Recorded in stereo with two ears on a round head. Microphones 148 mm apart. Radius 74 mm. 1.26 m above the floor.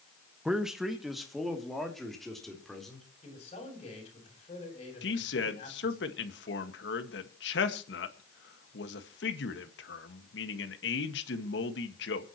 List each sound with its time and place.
0.5 s a man speaking: 5° right (ahead or behind), 1.4 m; by 3.1 s centre (ahead or behind), 4.5 m
3.2 s a man speaking: 35° left (ahead or behind), 8 m
5.0 s a man speaking: 80° left, 1.7 m